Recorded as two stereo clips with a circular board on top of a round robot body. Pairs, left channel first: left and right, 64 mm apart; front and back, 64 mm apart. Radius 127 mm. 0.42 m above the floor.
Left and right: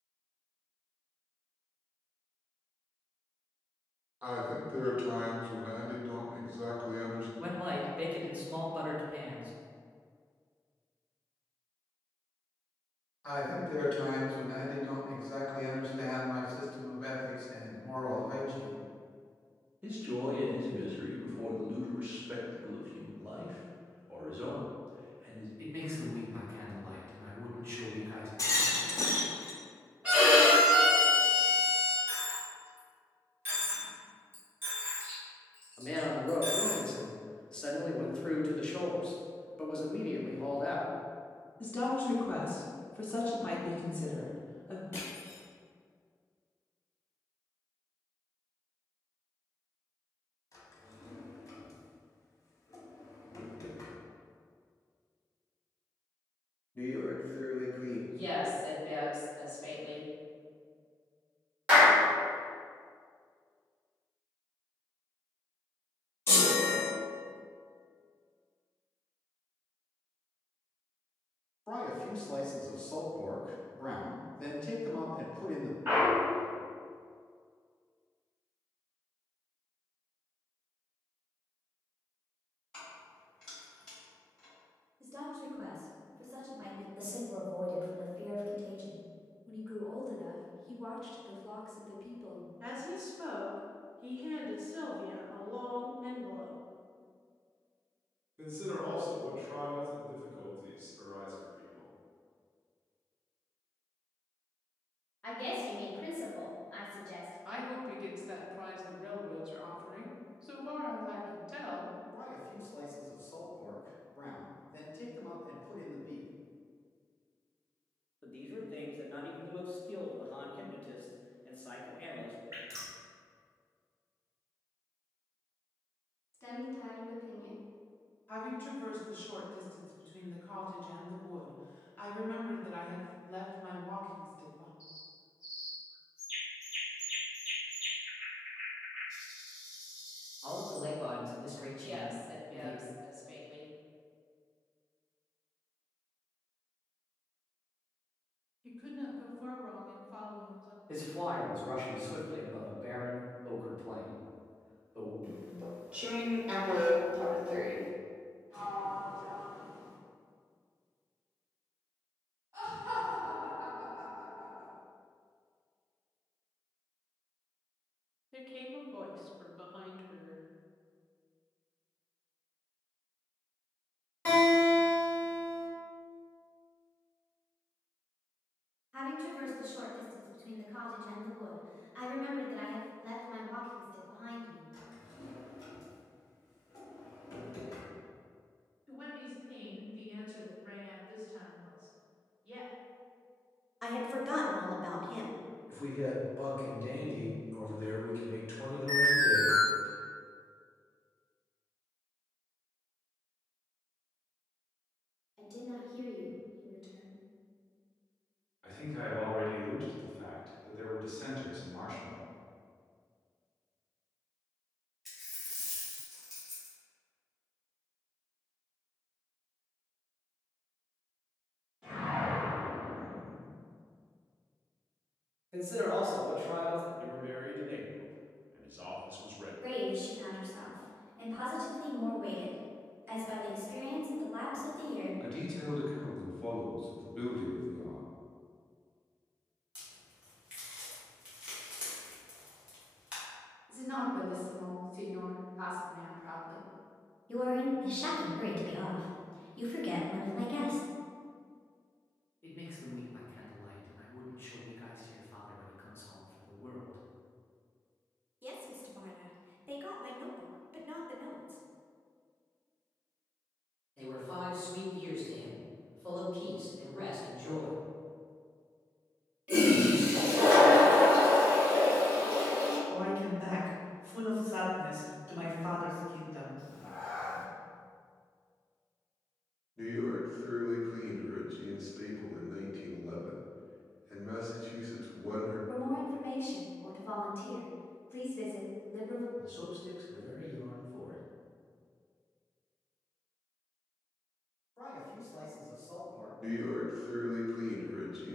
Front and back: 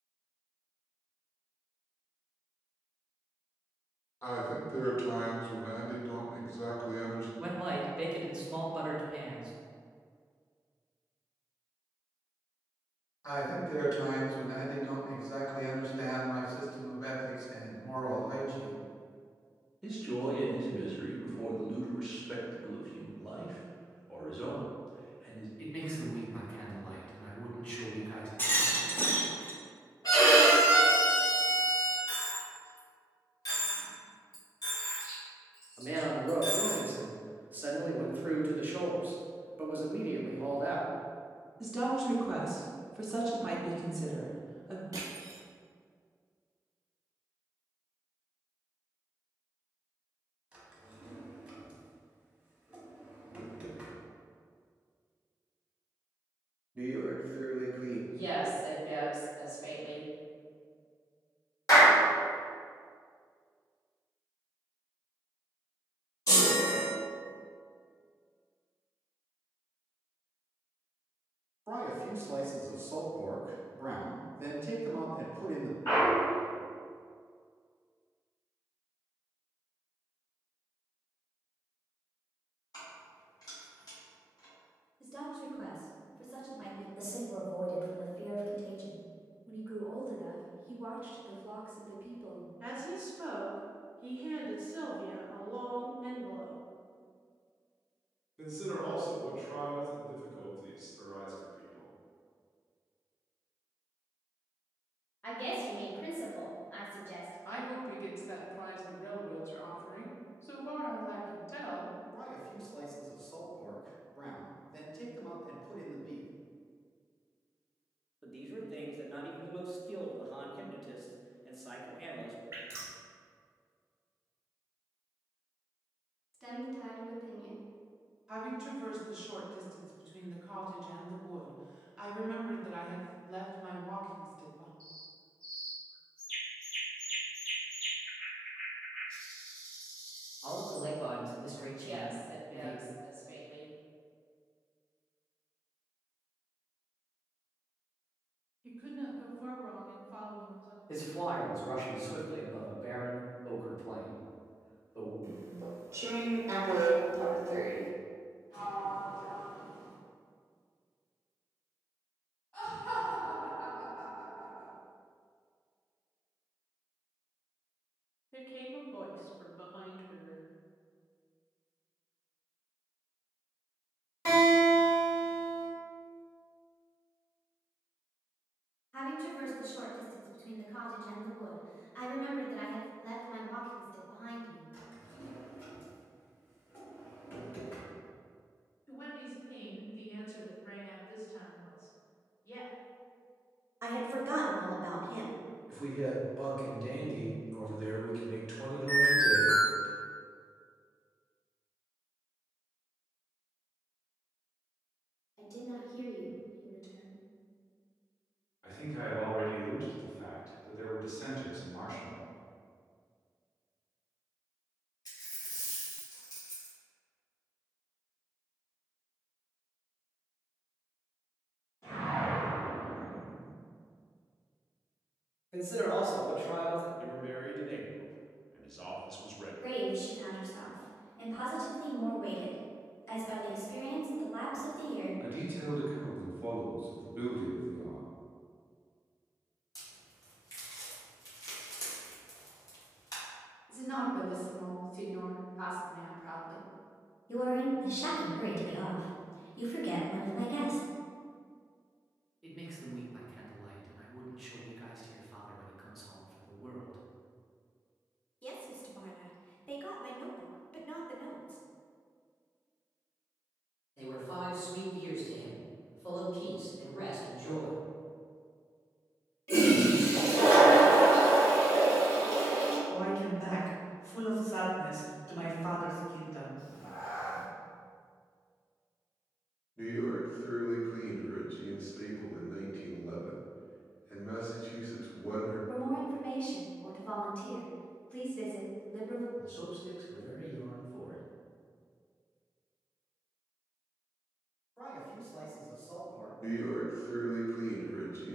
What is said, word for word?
I think there are times when I don't exactly understand. When light, bake it in small buttered pans. I think there are times when I don't exactly understand my system of ethics and moral hygiene. A man on the road witnessed and suddenly went through to the shoulders, but was immediately hauled out. His daughter's request for such might be considered a New York fairly clean. Yes, it bugs us faintly. Fry a few slices of salt pork brown, then take them up and put in the His daughter's request for such it might be the sick were avoided from the fear of contagion. When he grew old enough, he watched the flocks of the people. As he spoke, he handed Sylvia a long envelope. Consider also what trials and difficulties arise for people. I guess you mean principle, I suggest. I hope he gets that prize the railroads are offering. So far as I can tell, Fry a few slices of salt pork brown, then take them up and put in the beef. But these were things that not even the most skilled of the Han hypnotists and psychoanalysts Study title opinion. having traversed the short distance between the cottage and the wood, I remembered that I had left my walking stick behind. All of the leg bottoms of this great chain. Yes, it bugs us faintly. He could not go far wrong in following his uncle. His flyer was rushing swiftly above a barren ochre plain. The Chewing envelope part three. There came a voice from behind her. Having traversed the short distance between the cottage and the wood, I remembered that I had left my walking stick behind me. To Wendy's pain, the answer that rang out this time was, yeah. I had forgotten all about him. If we get Buck and Dandy over there, we can make twenty dollars a day. I did not hear you, he returned. I think I have already alluded to the fact that there were dissenters in Marshmallow. Consider also what trials and They were married in April, and his office was ready. Brave, she found herself, and positively more weighted, as by the experience of the lapse of the year. A detailed account then follows of the building of the ark. Is it not bellissimo, signor? asked the man proudly. You are in a shocking hurry to be off. You forget one of my guests. It makes them weep by candlelight, and I wouldn't show you guys to your father when he comes home from the world. Yes, Mister Barnard. They got my notebook, but not the notes. They were five sweet years to him, full of peace and rest and joy. Oh, I came back, full of sadness, to my father's kingdom. New York thoroughly cleaned Regina Staple in nineteen eleven, and Massachusetts won her. For more information or to volunteer, please visit Liberal. The soapsticks and the very yarn for it. Fry a few slices of salt pork. New York thoroughly cleaned Regina.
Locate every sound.
4.2 s a man speaking: 35° right, 1.2 m
7.4 s a man speaking: 120° right, 0.8 m
13.2 s a man speaking: 25° left, 1.9 m
19.8 s a man speaking: 80° right, 0.9 m
25.6 s a man speaking: 60° right, 1.3 m
28.4 s a rattle: 55° left, 0.6 m
30.0 s a violin: 20° right, 1.6 m
32.1 s a dropped coin: 35° right, 1.6 m
35.8 s a man speaking: 155° left, 0.8 m
41.6 s a woman speaking: 105° left, 0.7 m
44.9 s crushing: 145° left, 0.6 m
50.5 s a drawer: 110° left, 0.9 m
56.8 s a man speaking: 130° left, 1.0 m
58.1 s a woman speaking: 20° left, 1.6 m
61.7 s a clap: 25° right, 1.8 m
66.3 s a chime: 35° left, 0.7 m
71.7 s a man speaking: 160° left, 0.9 m
75.8 s a clunk: 30° right, 1.3 m
82.7 s keys jangling: 10° left, 1.6 m
85.0 s a woman speaking: 80° right, 0.8 m
87.0 s a woman speaking: 35° right, 1.3 m
89.5 s a woman speaking: 175° left, 0.8 m
92.6 s a woman speaking: 130° right, 0.8 m
98.4 s a man speaking: 90° right, 1.4 m
105.2 s a woman speaking: 35° left, 1.1 m
107.5 s a woman speaking: 15° right, 1.0 m
112.1 s a man speaking: 80° left, 0.9 m
118.2 s a man speaking: 90° left, 0.8 m
122.5 s dripping: 130° right, 0.5 m
126.3 s a woman speaking: 90° left, 1.4 m
128.3 s a woman speaking: 110° left, 1.2 m
134.8 s a bird: 45° right, 1.5 m
140.4 s a man speaking: 10° left, 1.6 m
141.7 s a woman speaking: 170° right, 1.3 m
148.6 s a woman speaking: 155° right, 0.9 m
150.9 s a man speaking: 20° right, 1.7 m
155.2 s chewing: 155° right, 0.6 m
158.5 s a sliding door: 10° right, 1.7 m
162.5 s laughter: 60° right, 1.3 m
168.3 s a woman speaking: 5° right, 0.9 m
174.2 s a guitar: 35° left, 1.8 m
178.9 s a woman speaking: 35° right, 1.4 m
184.7 s a drawer: 60° left, 1.2 m
188.9 s a woman speaking: 25° right, 1.5 m
193.8 s a woman speaking: 175° right, 0.9 m
195.7 s a man speaking: 80° left, 1.7 m
198.9 s an alarm: 55° right, 1.3 m
205.4 s a woman speaking: 5° right, 2.0 m
208.6 s a man speaking: 10° left, 1.9 m
215.1 s a dropped coin: straight ahead, 1.3 m
221.8 s a whoosh: 15° right, 1.9 m
225.5 s a man speaking: 45° right, 1.5 m
227.0 s a man speaking: 75° right, 0.9 m
229.6 s a woman speaking: 35° right, 1.8 m
235.2 s a man speaking: 160° left, 1.0 m
239.8 s a crack: 20° right, 1.3 m
243.7 s a woman speaking: 55° right, 1.5 m
247.3 s a woman speaking: 25° left, 1.1 m
252.4 s a man speaking: 90° left, 0.9 m
258.4 s a woman speaking: 55° right, 0.8 m
264.0 s a man speaking: 25° left, 1.9 m
269.5 s a toilet flushing: 30° right, 1.9 m
272.9 s a man speaking: 35° right, 1.8 m
276.6 s a cat meowing: 5° right, 1.8 m
279.8 s a man speaking: 5° left, 1.3 m
285.7 s a woman speaking: 60° left, 1.1 m
289.4 s a man speaking: 15° right, 1.4 m
294.8 s a man speaking: 65° left, 1.8 m
296.4 s a man speaking: 10° right, 0.9 m